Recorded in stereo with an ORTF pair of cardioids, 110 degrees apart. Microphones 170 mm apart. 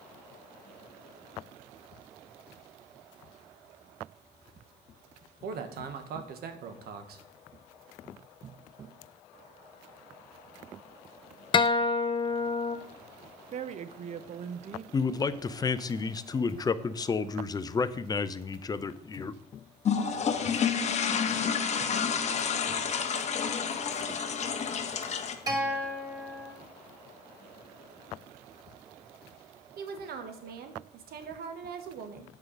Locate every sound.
5.4 s a man speaking: 65° right, 1.4 m
11.5 s a guitar: 30° left, 0.7 m
13.5 s a woman speaking: 45° right, 0.7 m
14.9 s a man speaking: 20° left, 0.6 m
19.9 s a toilet flushing: 45° left, 1.1 m
25.5 s a guitar: 20° right, 3.5 m
29.8 s a woman speaking: 65° right, 1.4 m